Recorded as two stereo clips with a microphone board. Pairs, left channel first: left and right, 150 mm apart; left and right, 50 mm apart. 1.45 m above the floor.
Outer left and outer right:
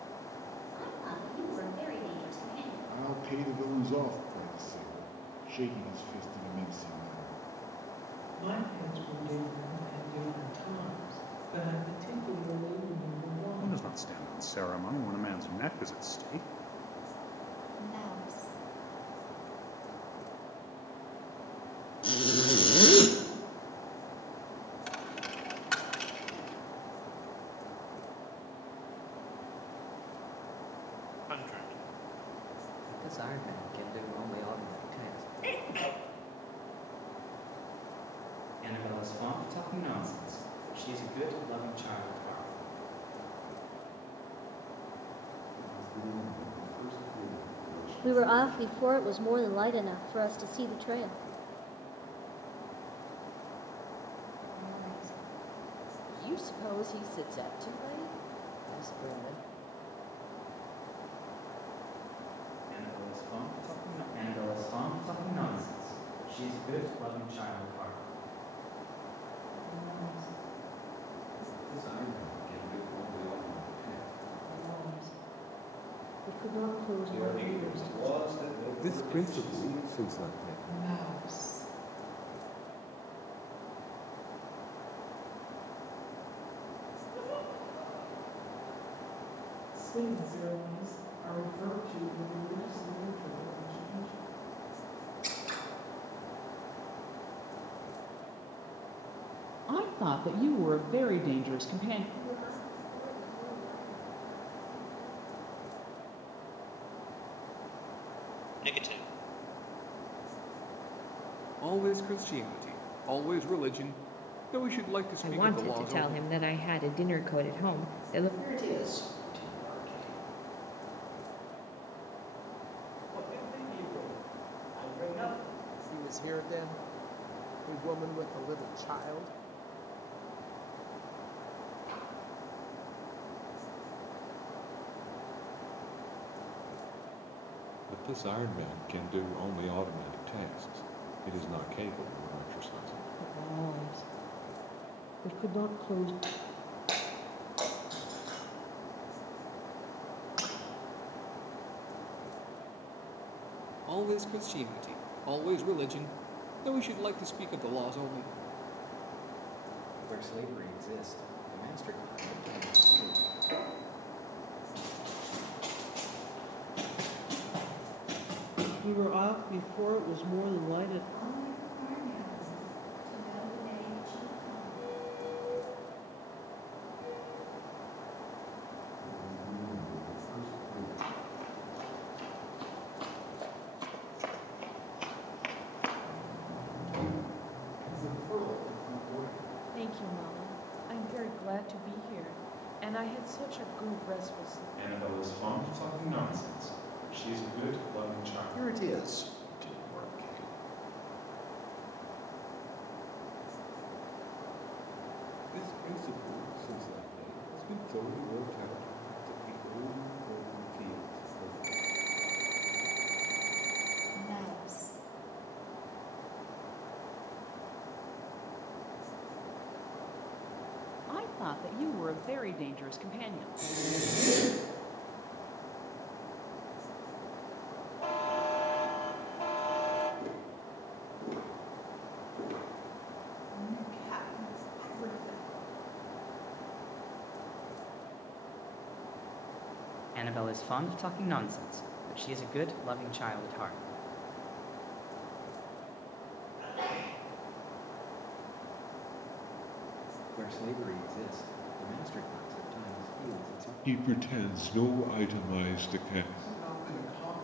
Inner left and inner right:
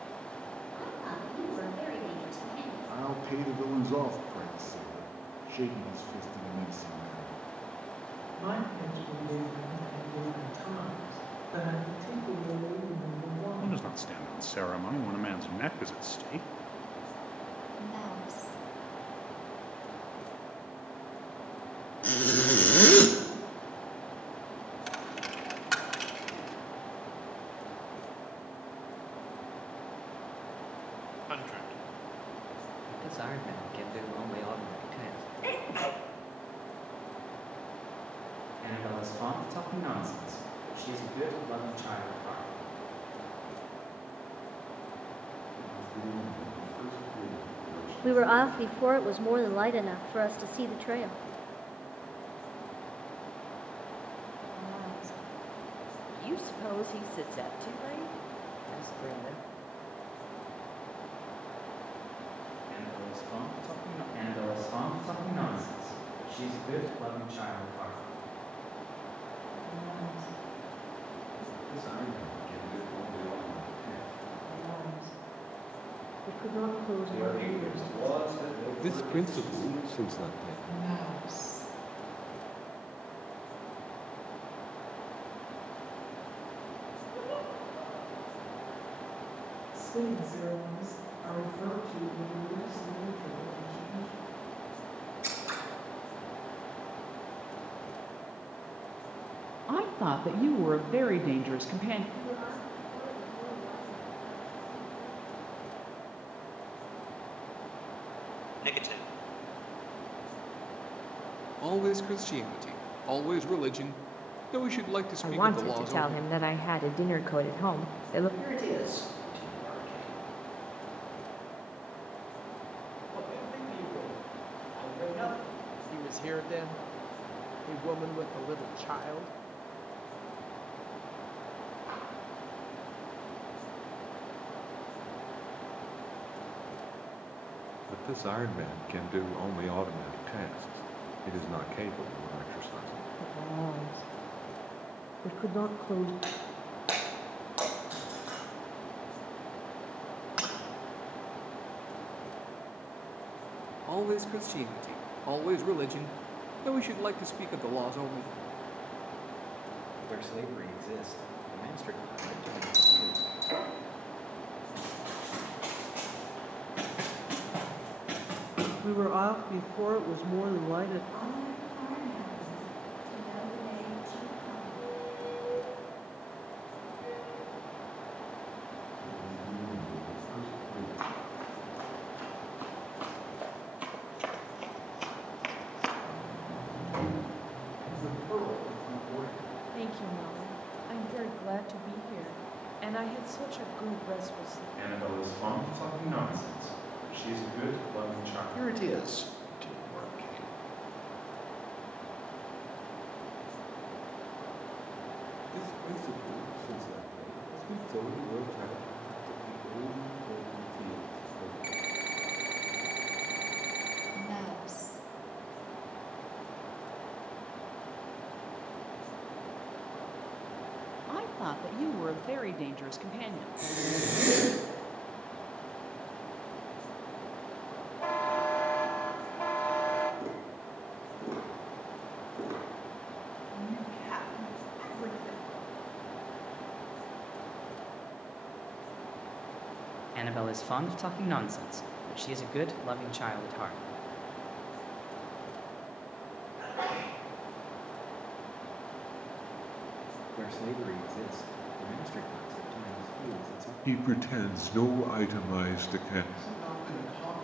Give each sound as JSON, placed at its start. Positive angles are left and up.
{"t": 0.8, "sound": "a woman speaking", "side_deg": -5, "distance_m": 5.5}
{"t": 2.9, "sound": "a man speaking", "side_deg": -60, "distance_m": 1.1}
{"t": 8.4, "sound": "a woman speaking", "side_deg": -90, "distance_m": 4.5}
{"t": 13.6, "sound": "a man speaking", "side_deg": 25, "distance_m": 0.5}
{"t": 17.8, "sound": "a woman speaking", "side_deg": -5, "distance_m": 1.5}
{"t": 22.0, "sound": "a zipper", "side_deg": 35, "distance_m": 0.8}
{"t": 24.9, "sound": "a dropped coin", "side_deg": 5, "distance_m": 1.0}
{"t": 31.3, "sound": "a man speaking", "side_deg": -15, "distance_m": 0.9}
{"t": 32.9, "sound": "a man speaking", "side_deg": -25, "distance_m": 1.1}
{"t": 35.4, "sound": "a sneeze", "side_deg": 65, "distance_m": 1.0}
{"t": 38.6, "sound": "a man speaking", "side_deg": -80, "distance_m": 2.5}
{"t": 45.6, "sound": "a man speaking", "side_deg": -50, "distance_m": 3.5}
{"t": 48.0, "sound": "a woman speaking", "side_deg": -30, "distance_m": 0.5}
{"t": 54.4, "sound": "a woman speaking", "side_deg": -60, "distance_m": 0.9}
{"t": 56.1, "sound": "a woman speaking", "side_deg": 30, "distance_m": 0.7}
{"t": 62.7, "sound": "a man speaking", "side_deg": -25, "distance_m": 1.6}
{"t": 64.1, "sound": "a man speaking", "side_deg": -15, "distance_m": 2.5}
{"t": 69.5, "sound": "a woman speaking", "side_deg": -85, "distance_m": 7.5}
{"t": 71.5, "sound": "a man speaking", "side_deg": 20, "distance_m": 3.0}
{"t": 74.3, "sound": "a woman speaking", "side_deg": -40, "distance_m": 2.5}
{"t": 77.1, "sound": "a man speaking", "side_deg": -60, "distance_m": 7.5}
{"t": 78.8, "sound": "a man speaking", "side_deg": 20, "distance_m": 0.7}
{"t": 80.7, "sound": "a woman speaking", "side_deg": 5, "distance_m": 5.5}
{"t": 87.1, "sound": "laughter", "side_deg": 0, "distance_m": 3.0}
{"t": 89.7, "sound": "a woman speaking", "side_deg": -10, "distance_m": 3.5}
{"t": 95.2, "sound": "scissors", "side_deg": -60, "distance_m": 2.0}
{"t": 99.7, "sound": "a woman speaking", "side_deg": -30, "distance_m": 0.7}
{"t": 102.1, "sound": "a woman speaking", "side_deg": -75, "distance_m": 1.5}
{"t": 108.6, "sound": "a man speaking", "side_deg": 55, "distance_m": 0.7}
{"t": 111.6, "sound": "a man speaking", "side_deg": 15, "distance_m": 0.6}
{"t": 115.2, "sound": "a woman speaking", "side_deg": 80, "distance_m": 0.5}
{"t": 118.4, "sound": "a man speaking", "side_deg": -35, "distance_m": 3.5}
{"t": 123.1, "sound": "a man speaking", "side_deg": -10, "distance_m": 4.5}
{"t": 125.9, "sound": "a woman speaking", "side_deg": -25, "distance_m": 0.5}
{"t": 131.9, "sound": "a clap", "side_deg": -70, "distance_m": 6.0}
{"t": 137.9, "sound": "a man speaking", "side_deg": -45, "distance_m": 0.7}
{"t": 143.2, "sound": "a woman speaking", "side_deg": 45, "distance_m": 0.7}
{"t": 146.2, "sound": "breaking glass", "side_deg": -30, "distance_m": 4.0}
{"t": 150.4, "sound": "breaking glass", "side_deg": -25, "distance_m": 2.5}
{"t": 153.9, "sound": "a man speaking", "side_deg": -45, "distance_m": 0.5}
{"t": 160.1, "sound": "a man speaking", "side_deg": -25, "distance_m": 1.4}
{"t": 162.2, "sound": "a bell", "side_deg": -75, "distance_m": 1.3}
{"t": 164.8, "sound": "running footsteps", "side_deg": -45, "distance_m": 8.0}
{"t": 168.8, "sound": "a woman speaking", "side_deg": -55, "distance_m": 0.5}
{"t": 171.1, "sound": "a woman speaking", "side_deg": -80, "distance_m": 5.5}
{"t": 174.7, "sound": "a squeak", "side_deg": -65, "distance_m": 6.5}
{"t": 179.0, "sound": "a man speaking", "side_deg": 10, "distance_m": 5.0}
{"t": 181.0, "sound": "running footsteps", "side_deg": -50, "distance_m": 3.5}
{"t": 186.0, "sound": "a sliding door", "side_deg": -70, "distance_m": 2.5}
{"t": 188.0, "sound": "a man speaking", "side_deg": -50, "distance_m": 4.5}
{"t": 189.7, "sound": "a woman speaking", "side_deg": -5, "distance_m": 1.0}
{"t": 194.8, "sound": "a man speaking", "side_deg": -45, "distance_m": 3.0}
{"t": 198.6, "sound": "a man speaking", "side_deg": 20, "distance_m": 1.2}
{"t": 205.5, "sound": "a man speaking", "side_deg": -90, "distance_m": 2.0}
{"t": 211.6, "sound": "an alarm clock", "side_deg": -25, "distance_m": 2.0}
{"t": 214.1, "sound": "a woman speaking", "side_deg": 15, "distance_m": 1.9}
{"t": 221.1, "sound": "a woman speaking", "side_deg": 10, "distance_m": 0.6}
{"t": 223.6, "sound": "a zipper", "side_deg": -35, "distance_m": 6.0}
{"t": 228.0, "sound": "a buzzer", "side_deg": 45, "distance_m": 1.4}
{"t": 230.2, "sound": "tapping", "side_deg": -75, "distance_m": 4.5}
{"t": 233.5, "sound": "a woman speaking", "side_deg": 30, "distance_m": 2.5}
{"t": 240.2, "sound": "a man speaking", "side_deg": 5, "distance_m": 0.8}
{"t": 246.6, "sound": "a sneeze", "side_deg": -60, "distance_m": 4.0}
{"t": 250.4, "sound": "a man speaking", "side_deg": 5, "distance_m": 1.4}
{"t": 253.8, "sound": "a man speaking", "side_deg": 60, "distance_m": 0.7}
{"t": 256.3, "sound": "a man speaking", "side_deg": 15, "distance_m": 3.5}